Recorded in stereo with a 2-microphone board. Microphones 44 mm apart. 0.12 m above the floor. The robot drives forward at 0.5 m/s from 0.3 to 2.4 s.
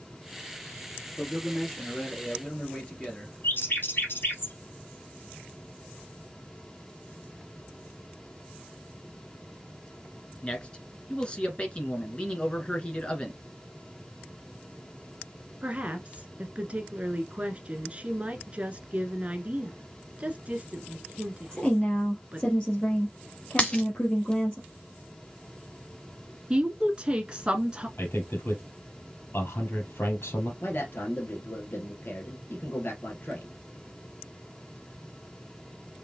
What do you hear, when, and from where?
1.2 s a man speaking: 15° left (ahead or behind), 2.5 m; by 3.3 s 20° left (ahead or behind), 2.5 m
3.4 s a bird: 55° left (ahead or behind), 3.5 m
10.4 s a man speaking: 25° left (ahead or behind), 1.5 m
15.6 s a woman speaking: 30° right (ahead or behind), 1.3 m
21.5 s a woman speaking: 25° left (ahead or behind), 2 m
23.6 s a dropped coin: 20° left (ahead or behind), 1.5 m
26.5 s a woman speaking: 20° right (ahead or behind), 1.1 m
28.0 s a man speaking: 60° left (ahead or behind), 3 m
30.6 s a man speaking: 50° left (ahead or behind), 2.0 m